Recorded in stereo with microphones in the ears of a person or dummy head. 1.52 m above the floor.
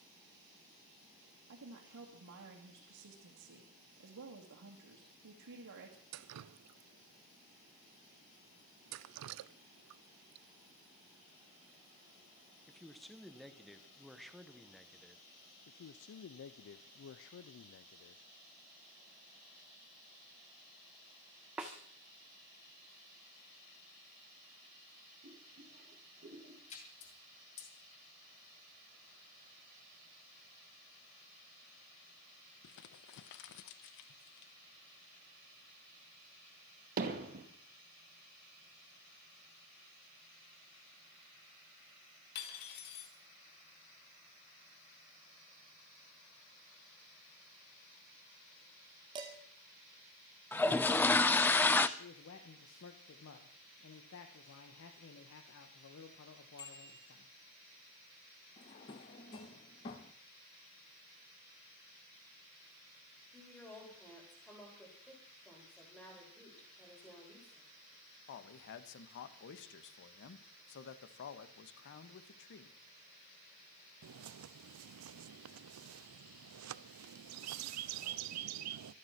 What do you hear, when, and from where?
1.5 s a woman speaking: 65° right (ahead or behind), 2.5 m
6.1 s dripping: 65° right (ahead or behind), 0.6 m
12.7 s a man speaking: centre (ahead or behind), 1.1 m
15.7 s a man speaking: 55° left (ahead or behind), 0.6 m
21.6 s a snare drum: 5° right (ahead or behind), 1.1 m
25.2 s boiling: 50° right (ahead or behind), 8.5 m
26.7 s a splash: 30° left (ahead or behind), 2.5 m
32.6 s crumpling: 60° left (ahead or behind), 0.9 m
37.0 s hammering: 45° right (ahead or behind), 2 m
42.4 s cutlery clinking: 55° left (ahead or behind), 3 m
49.1 s dishes clattering: 25° right (ahead or behind), 2.5 m
50.5 s a toilet flushing: 10° left (ahead or behind), 0.7 m
52.0 s a man speaking: 70° left (ahead or behind), 1.7 m
56.6 s a bicycle bell: 15° left (ahead or behind), 3 m
58.6 s a drawer: 15° left (ahead or behind), 0.8 m
63.3 s a woman speaking: 10° left (ahead or behind), 7.5 m
68.3 s a man speaking: 55° left (ahead or behind), 1.5 m
74.0 s a bird: 75° right (ahead or behind), 0.6 m